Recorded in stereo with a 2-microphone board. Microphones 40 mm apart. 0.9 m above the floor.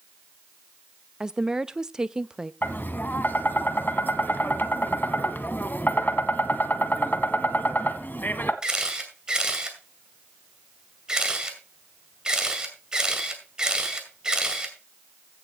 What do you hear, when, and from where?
1.2 s a woman speaking: 10° right (ahead or behind), 0.5 m
2.6 s tapping: 50° left (ahead or behind), 1.1 m
8.6 s a camera shutter: 20° right (ahead or behind), 2 m